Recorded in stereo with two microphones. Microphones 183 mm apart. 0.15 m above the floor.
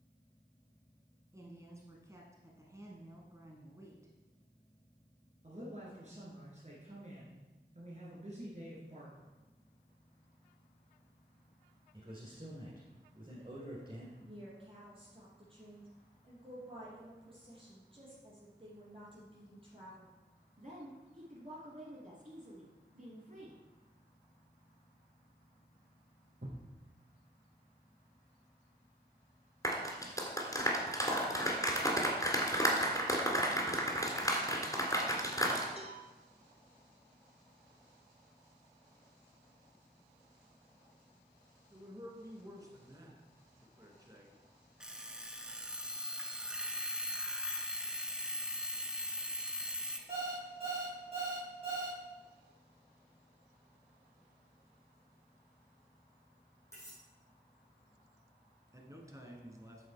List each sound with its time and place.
1.3 s a woman speaking: 15° right (ahead or behind), 1.1 m
5.4 s a man speaking: 40° right (ahead or behind), 2.5 m
11.9 s a man speaking: 30° right (ahead or behind), 2.5 m
14.2 s a woman speaking: 30° right (ahead or behind), 4.5 m
20.6 s a woman speaking: 45° right (ahead or behind), 1.7 m
26.4 s a thud: 75° right (ahead or behind), 2.5 m
29.6 s a clap: 15° left (ahead or behind), 1.7 m
35.8 s a cowbell: 35° right (ahead or behind), 2.0 m
41.7 s a man speaking: 20° right (ahead or behind), 1.7 m
44.8 s an alarm clock: 5° right (ahead or behind), 1.0 m
50.1 s an alarm clock: 30° right (ahead or behind), 3.5 m
56.7 s cutlery clinking: 15° left (ahead or behind), 4 m
58.7 s a man speaking: 15° right (ahead or behind), 1.5 m